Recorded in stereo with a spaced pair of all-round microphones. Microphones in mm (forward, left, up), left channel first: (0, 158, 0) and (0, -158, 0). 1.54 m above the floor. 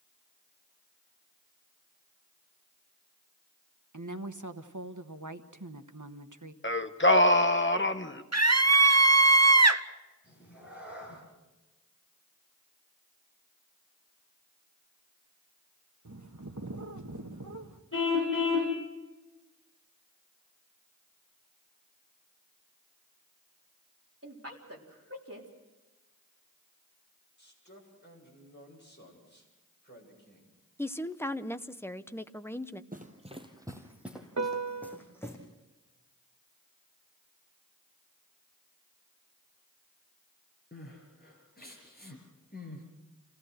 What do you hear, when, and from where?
3.9 s a woman speaking: 65° right (ahead or behind), 1.1 m
6.6 s singing: 35° left (ahead or behind), 1.0 m
8.3 s a scream: 50° right (ahead or behind), 0.9 m
10.2 s a cat meowing: 5° right (ahead or behind), 8 m
16.1 s a bird: 60° right (ahead or behind), 1.4 m
17.9 s a car horn: 40° left (ahead or behind), 4.5 m
24.2 s a woman speaking: 45° right (ahead or behind), 4 m
27.4 s a man speaking: 35° left (ahead or behind), 7 m
30.8 s a woman speaking: 5° left (ahead or behind), 0.7 m
32.9 s running footsteps: 25° right (ahead or behind), 1.7 m; by 35.4 s 10° left (ahead or behind), 3.5 m
34.4 s a piano: 60° right (ahead or behind), 0.6 m
40.7 s crying: 30° left (ahead or behind), 4.5 m